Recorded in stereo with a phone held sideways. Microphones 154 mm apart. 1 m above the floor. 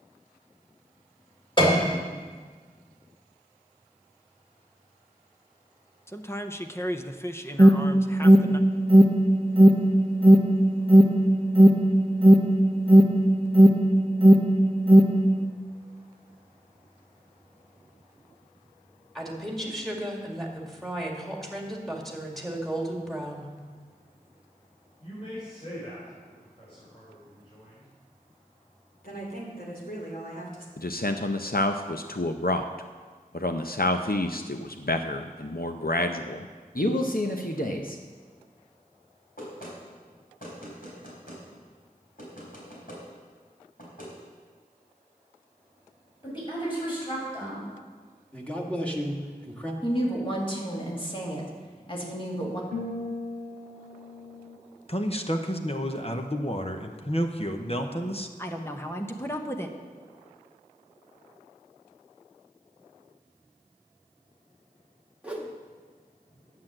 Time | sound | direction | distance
1.6 | a piano | 30° left (ahead or behind) | 2 m
6.1 | a man speaking | 15° left (ahead or behind) | 0.6 m
7.6 | an alarm | 35° right (ahead or behind) | 0.8 m
19.1 | a woman speaking | centre (ahead or behind) | 2.0 m
25.0 | a man speaking | 40° left (ahead or behind) | 4.5 m
29.0 | a woman speaking | 70° left (ahead or behind) | 2.5 m
30.8 | a man speaking | 75° left (ahead or behind) | 0.5 m
36.8 | a man speaking | 65° left (ahead or behind) | 0.8 m
39.4 | knocking | 65° left (ahead or behind) | 3.5 m
46.2 | a woman speaking | 30° left (ahead or behind) | 6 m
48.3 | a man speaking | 10° left (ahead or behind) | 1.6 m
49.8 | a woman speaking | 35° left (ahead or behind) | 2 m
52.7 | a guitar | 80° left | 3.5 m
54.9 | a man speaking | 40° left (ahead or behind) | 0.9 m
58.4 | a woman speaking | 15° left (ahead or behind) | 0.9 m
65.2 | a whoosh | 10° right (ahead or behind) | 1.2 m